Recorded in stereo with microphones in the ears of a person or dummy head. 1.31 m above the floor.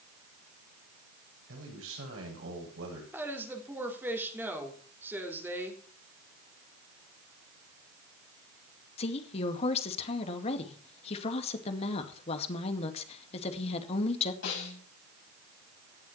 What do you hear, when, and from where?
1.5 s a man speaking: 75° right (ahead or behind), 8 m
3.1 s a woman speaking: 5° right (ahead or behind), 3.5 m
9.0 s a woman speaking: 40° left (ahead or behind), 2 m
14.4 s a snare drum: 80° left, 8.5 m